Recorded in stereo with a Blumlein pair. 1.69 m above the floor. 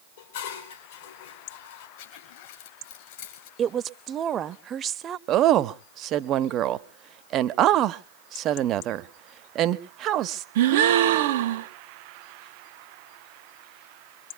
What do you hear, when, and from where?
0.2 s dishes clattering: 60° left, 3 m
2.0 s a zipper: 55° left, 3 m
3.6 s a woman speaking: 25° right, 0.6 m
5.3 s a woman speaking: 35° right, 0.6 m
10.6 s a gasp: 55° right, 0.7 m